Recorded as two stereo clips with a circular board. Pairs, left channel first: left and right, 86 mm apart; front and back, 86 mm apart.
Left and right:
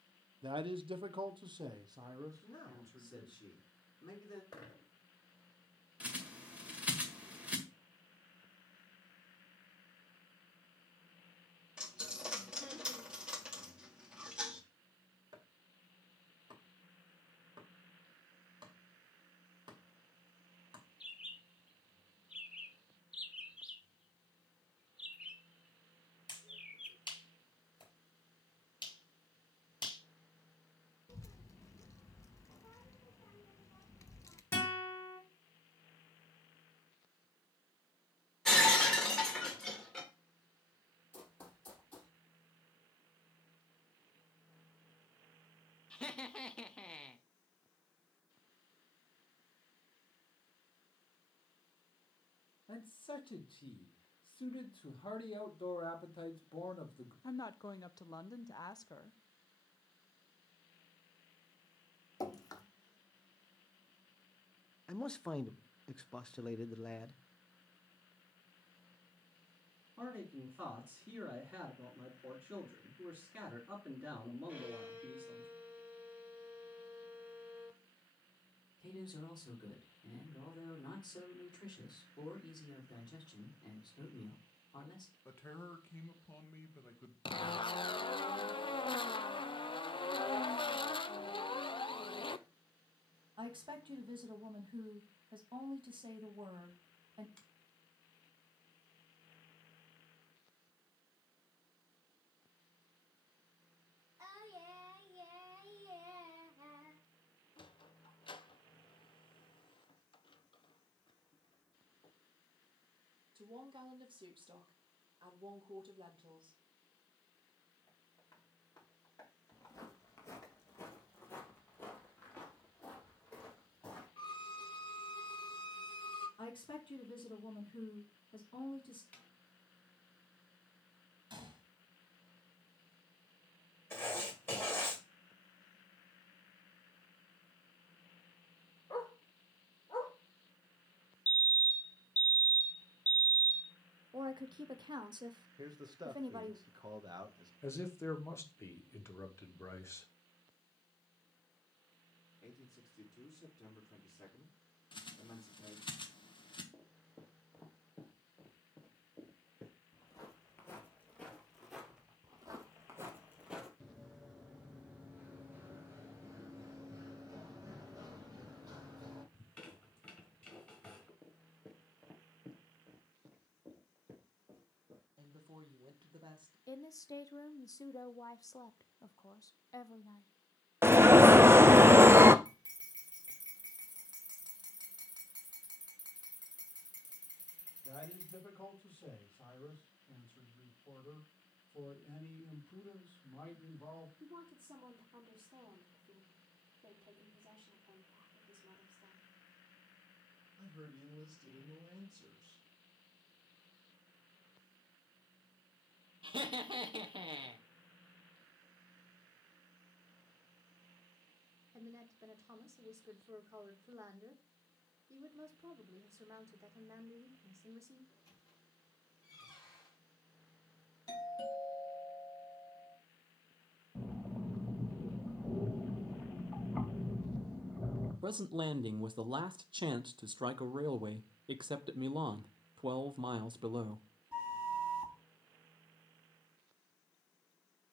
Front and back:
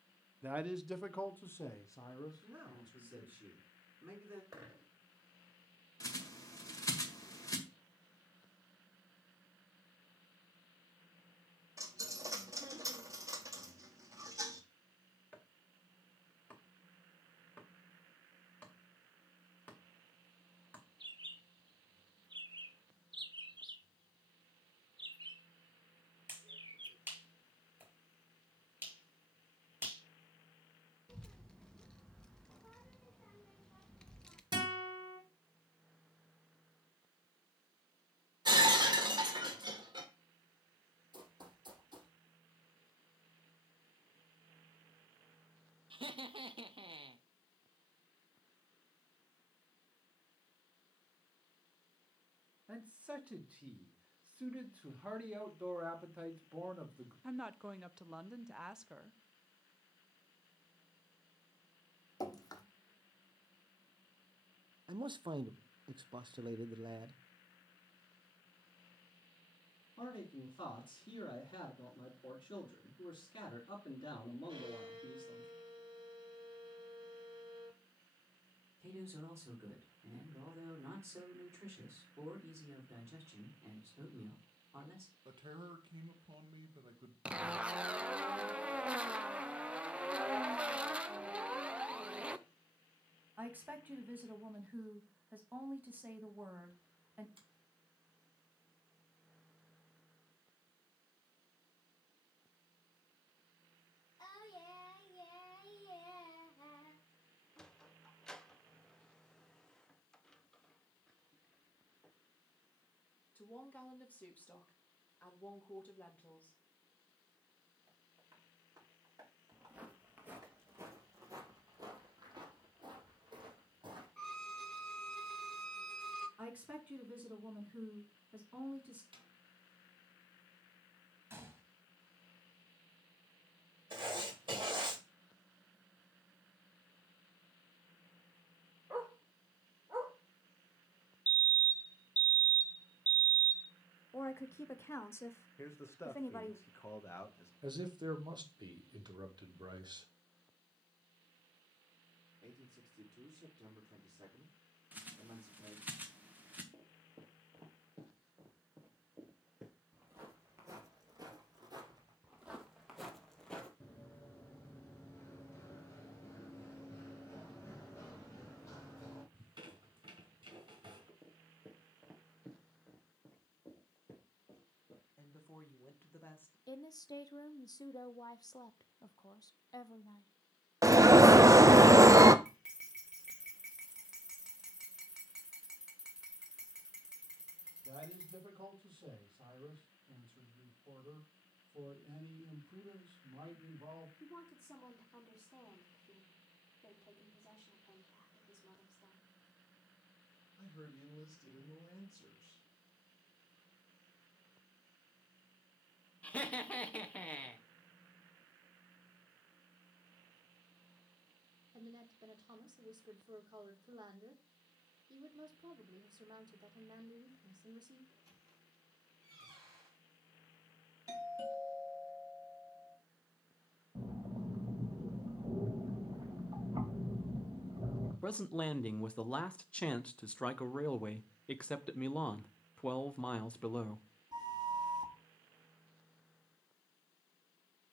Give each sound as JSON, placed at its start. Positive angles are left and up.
{"t": 0.4, "sound": "a man speaking", "azimuth_deg": -115, "distance_m": 0.7}
{"t": 2.4, "sound": "a man speaking", "azimuth_deg": 115, "distance_m": 4.0}
{"t": 4.5, "sound": "a dropped coin", "azimuth_deg": 130, "distance_m": 4.0}
{"t": 6.0, "sound": "a bird", "azimuth_deg": -20, "distance_m": 1.6}
{"t": 11.8, "sound": "a dropped coin", "azimuth_deg": -165, "distance_m": 1.1}
{"t": 15.3, "sound": "chopping", "azimuth_deg": -70, "distance_m": 2.5}
{"t": 21.0, "sound": "a bird", "azimuth_deg": -170, "distance_m": 0.9}
{"t": 26.3, "sound": "a finger snap", "azimuth_deg": 115, "distance_m": 4.5}
{"t": 31.1, "sound": "a child speaking", "azimuth_deg": 75, "distance_m": 0.9}
{"t": 34.5, "sound": "a guitar", "azimuth_deg": 150, "distance_m": 4.5}
{"t": 38.5, "sound": "breaking glass", "azimuth_deg": 170, "distance_m": 1.8}
{"t": 41.1, "sound": "running footsteps", "azimuth_deg": 155, "distance_m": 3.0}
{"t": 45.9, "sound": "laughter", "azimuth_deg": 170, "distance_m": 0.6}
{"t": 52.7, "sound": "a man speaking", "azimuth_deg": 105, "distance_m": 1.6}
{"t": 57.2, "sound": "a woman speaking", "azimuth_deg": 100, "distance_m": 0.5}
{"t": 62.2, "sound": "dripping", "azimuth_deg": 45, "distance_m": 1.2}
{"t": 64.9, "sound": "a man speaking", "azimuth_deg": 170, "distance_m": 0.6}
{"t": 70.0, "sound": "a man speaking", "azimuth_deg": -20, "distance_m": 3.0}
{"t": 74.5, "sound": "a violin", "azimuth_deg": -165, "distance_m": 1.8}
{"t": 78.8, "sound": "a man speaking", "azimuth_deg": 120, "distance_m": 3.5}
{"t": 85.2, "sound": "a man speaking", "azimuth_deg": 150, "distance_m": 1.7}
{"t": 87.2, "sound": "a zipper", "azimuth_deg": 105, "distance_m": 0.5}
{"t": 93.4, "sound": "a woman speaking", "azimuth_deg": -110, "distance_m": 1.8}
{"t": 97.4, "sound": "a finger snap", "azimuth_deg": 170, "distance_m": 2.5}
{"t": 104.2, "sound": "singing", "azimuth_deg": -35, "distance_m": 2.0}
{"t": 107.6, "sound": "a sliding door", "azimuth_deg": 85, "distance_m": 0.6}
{"t": 113.3, "sound": "a woman speaking", "azimuth_deg": -70, "distance_m": 2.0}
{"t": 117.9, "sound": "tapping", "azimuth_deg": 135, "distance_m": 3.5}
{"t": 119.5, "sound": "footsteps", "azimuth_deg": 105, "distance_m": 1.9}
{"t": 124.2, "sound": "a violin", "azimuth_deg": 80, "distance_m": 1.2}
{"t": 126.4, "sound": "a woman speaking", "azimuth_deg": 110, "distance_m": 3.5}
{"t": 129.1, "sound": "a snare drum", "azimuth_deg": 165, "distance_m": 1.8}
{"t": 131.3, "sound": "a gunshot", "azimuth_deg": -115, "distance_m": 1.7}
{"t": 133.9, "sound": "writing", "azimuth_deg": 155, "distance_m": 3.5}
{"t": 138.9, "sound": "a dog barking", "azimuth_deg": 120, "distance_m": 2.0}
{"t": 141.3, "sound": "a fire alarm", "azimuth_deg": 45, "distance_m": 0.7}
{"t": 144.1, "sound": "a woman speaking", "azimuth_deg": -60, "distance_m": 0.8}
{"t": 145.6, "sound": "a man speaking", "azimuth_deg": -60, "distance_m": 1.1}
{"t": 147.6, "sound": "a man speaking", "azimuth_deg": 145, "distance_m": 1.5}
{"t": 152.4, "sound": "a man speaking", "azimuth_deg": 140, "distance_m": 4.0}
{"t": 154.9, "sound": "a bird", "azimuth_deg": 110, "distance_m": 1.1}
{"t": 156.7, "sound": "footsteps", "azimuth_deg": 160, "distance_m": 2.5}
{"t": 159.9, "sound": "footsteps", "azimuth_deg": 120, "distance_m": 2.5}
{"t": 162.2, "sound": "footsteps", "azimuth_deg": -110, "distance_m": 2.0}
{"t": 163.8, "sound": "running footsteps", "azimuth_deg": 15, "distance_m": 1.5}
{"t": 169.3, "sound": "a squeak", "azimuth_deg": 160, "distance_m": 3.0}
{"t": 171.2, "sound": "footsteps", "azimuth_deg": 155, "distance_m": 1.6}
{"t": 175.2, "sound": "a woman speaking", "azimuth_deg": -65, "distance_m": 1.6}
{"t": 176.7, "sound": "a woman speaking", "azimuth_deg": 45, "distance_m": 0.7}
{"t": 180.8, "sound": "an alarm", "azimuth_deg": -145, "distance_m": 0.5}
{"t": 182.4, "sound": "cutlery clinking", "azimuth_deg": -100, "distance_m": 1.2}
{"t": 187.8, "sound": "a man speaking", "azimuth_deg": 160, "distance_m": 3.0}
{"t": 194.2, "sound": "a woman speaking", "azimuth_deg": -65, "distance_m": 3.0}
{"t": 200.6, "sound": "a man speaking", "azimuth_deg": -50, "distance_m": 2.0}
{"t": 206.2, "sound": "laughter", "azimuth_deg": -75, "distance_m": 1.1}
{"t": 211.7, "sound": "a woman speaking", "azimuth_deg": -145, "distance_m": 1.4}
{"t": 218.1, "sound": "a squeak", "azimuth_deg": 135, "distance_m": 3.5}
{"t": 221.1, "sound": "a doorbell", "azimuth_deg": 130, "distance_m": 3.0}
{"t": 223.9, "sound": "breathing", "azimuth_deg": 170, "distance_m": 2.0}
{"t": 228.2, "sound": "a man speaking", "azimuth_deg": -75, "distance_m": 0.7}
{"t": 234.3, "sound": "a flute", "azimuth_deg": -165, "distance_m": 1.5}